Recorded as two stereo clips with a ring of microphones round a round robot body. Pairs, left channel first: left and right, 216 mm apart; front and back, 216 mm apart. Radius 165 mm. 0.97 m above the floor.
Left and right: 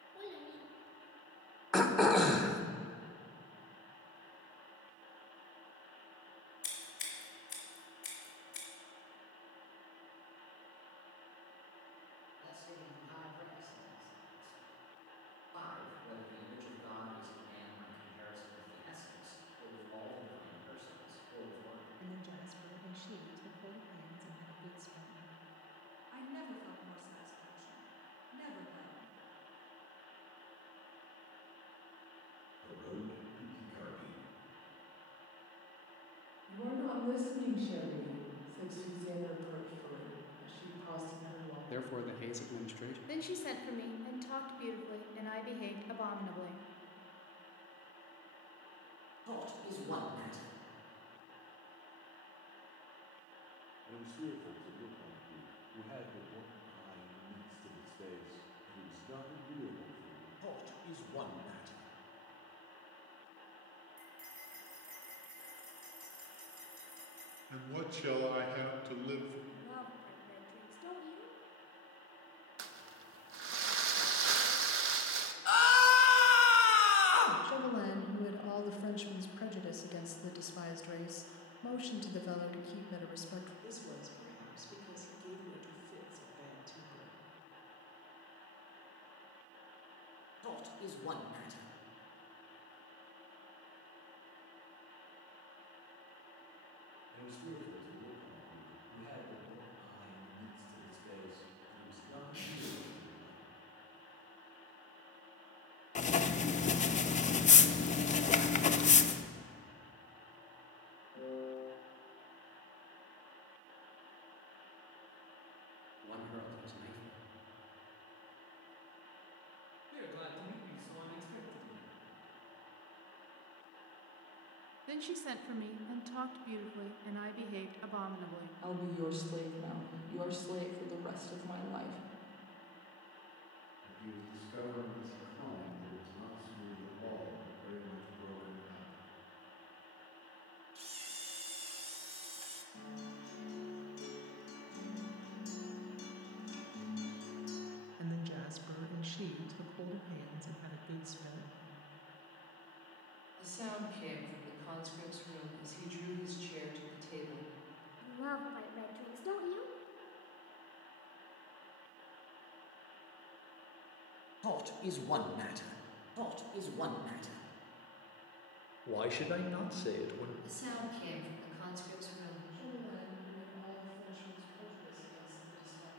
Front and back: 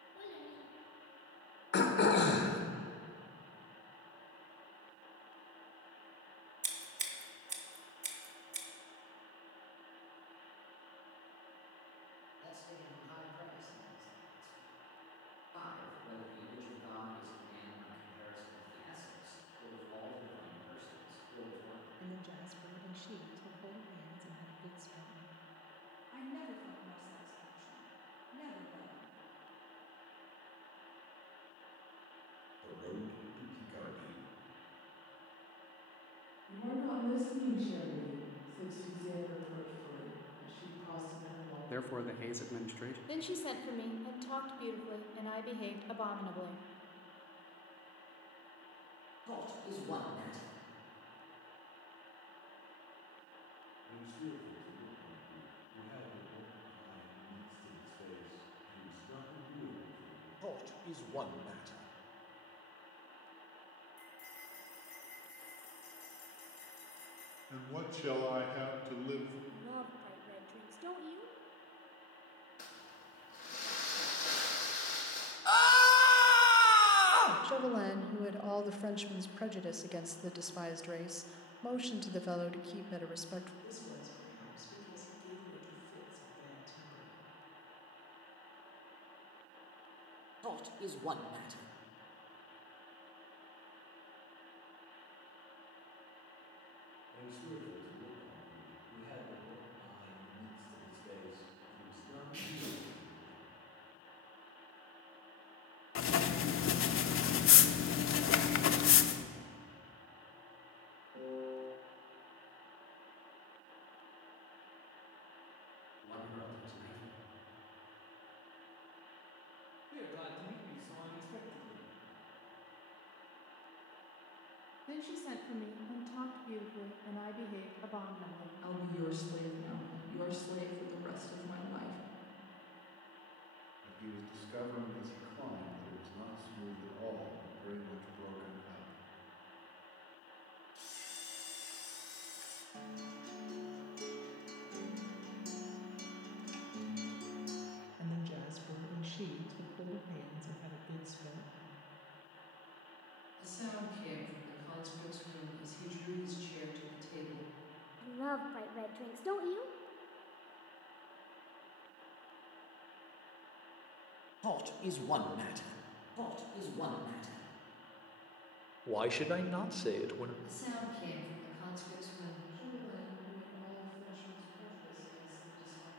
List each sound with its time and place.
0.1 s a child speaking: 15° right, 2.5 m
1.7 s throat clearing: straight ahead, 1.0 m
6.6 s scissors: 140° left, 0.8 m
12.4 s a man speaking: 145° right, 3 m
15.5 s a man speaking: 75° right, 3 m
22.0 s a woman speaking: 135° right, 0.7 m
26.1 s a woman speaking: 90° right, 1.0 m
32.6 s a man speaking: 145° left, 3 m
36.5 s a woman speaking: 65° right, 3 m
41.7 s a man speaking: 75° left, 0.7 m
43.1 s a woman speaking: 60° left, 0.9 m
49.3 s a man speaking: 70° right, 2.5 m
53.9 s a man speaking: 15° right, 0.9 m
60.4 s a man speaking: 90° left, 0.8 m
64.0 s cutlery clinking: 35° right, 2.5 m
67.5 s a man speaking: 105° right, 0.8 m
69.5 s a woman speaking: 125° left, 0.7 m
72.6 s crumpling: 65° right, 0.5 m
75.5 s a scream: 80° left, 0.8 m
77.4 s a woman speaking: 90° left, 0.9 m
83.6 s a woman speaking: 40° right, 2 m
90.4 s a man speaking: 115° left, 0.8 m
97.1 s a man speaking: 95° right, 2.5 m
102.3 s tearing paper: 165° right, 2.5 m
106.0 s writing: 30° left, 0.5 m
111.1 s a piano: 145° left, 1.4 m
116.0 s a man speaking: 45° right, 1.9 m
119.9 s a man speaking: 100° right, 1.9 m
124.9 s a woman speaking: 80° right, 0.6 m
128.6 s a woman speaking: 25° right, 1.7 m
133.8 s a man speaking: 145° left, 2.5 m
140.8 s a camera shutter: 30° right, 0.9 m
142.7 s a guitar: 130° left, 1.1 m
148.0 s a woman speaking: 120° right, 0.5 m
153.4 s a woman speaking: 30° right, 2.5 m
158.0 s a woman speaking: 85° left, 0.5 m
164.4 s a man speaking: 50° left, 0.9 m
166.2 s a man speaking: 65° right, 1.3 m
168.9 s a man speaking: 90° left, 0.8 m
170.4 s a woman speaking: 70° right, 1.9 m
172.5 s a woman speaking: 75° right, 3 m